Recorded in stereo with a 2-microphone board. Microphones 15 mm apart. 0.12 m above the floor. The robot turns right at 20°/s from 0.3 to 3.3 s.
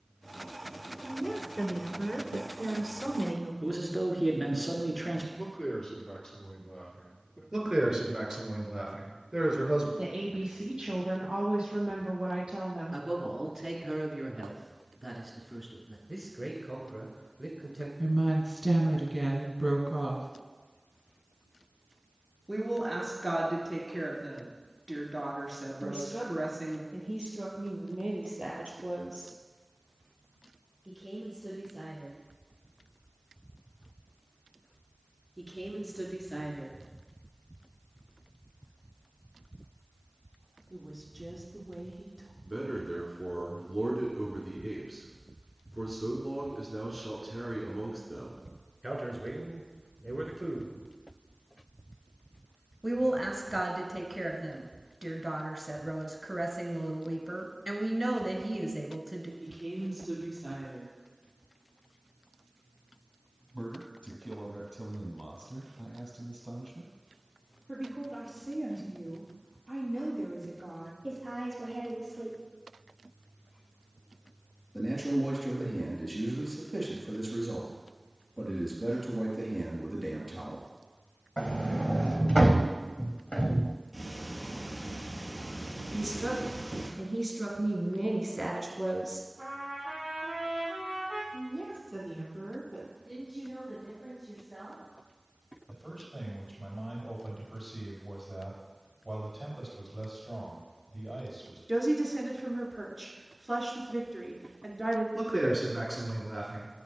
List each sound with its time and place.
1.0 s a woman speaking: 20° left (ahead or behind), 1.3 m; by 3.5 s 30° left (ahead or behind), 1.3 m
3.6 s a man speaking: 5° right (ahead or behind), 1.5 m
5.4 s a man speaking: 45° left (ahead or behind), 3 m
7.5 s a man speaking: 40° right (ahead or behind), 2 m
10.0 s a woman speaking: 75° right (ahead or behind), 3.5 m
12.9 s a man speaking: 20° right (ahead or behind), 1.5 m
16.1 s a man speaking: 30° right (ahead or behind), 1.4 m
18.0 s a woman speaking: 15° right (ahead or behind), 1.5 m
22.5 s a woman speaking: 10° right (ahead or behind), 2 m
25.8 s a woman speaking: 65° right (ahead or behind), 3 m
30.9 s a woman speaking: 70° right (ahead or behind), 3.5 m
35.4 s a woman speaking: 30° left (ahead or behind), 2.5 m
40.7 s a woman speaking: 10° left (ahead or behind), 1.8 m
42.4 s a man speaking: 5° right (ahead or behind), 1.6 m
48.8 s a man speaking: 20° right (ahead or behind), 1.6 m
52.8 s a woman speaking: 35° right (ahead or behind), 1.3 m
59.4 s a woman speaking: 35° right (ahead or behind), 3 m
63.5 s a man speaking: 65° left (ahead or behind), 2.5 m
67.7 s a woman speaking: 15° left (ahead or behind), 2.5 m
71.0 s a woman speaking: 40° right (ahead or behind), 3 m
74.7 s a man speaking: 5° right (ahead or behind), 2.5 m
81.4 s a sliding door: 65° left (ahead or behind), 1.0 m
83.9 s ticking: centre (ahead or behind), 1.1 m
85.9 s a woman speaking: 40° right (ahead or behind), 1.9 m
89.4 s a trumpet: 70° right (ahead or behind), 3 m
91.3 s a woman speaking: 55° left (ahead or behind), 3 m
93.0 s a woman speaking: 70° right (ahead or behind), 4 m
95.7 s a man speaking: 45° left (ahead or behind), 3.5 m
101.7 s a woman speaking: 25° right (ahead or behind), 1.6 m
105.2 s a man speaking: 5° left (ahead or behind), 1.4 m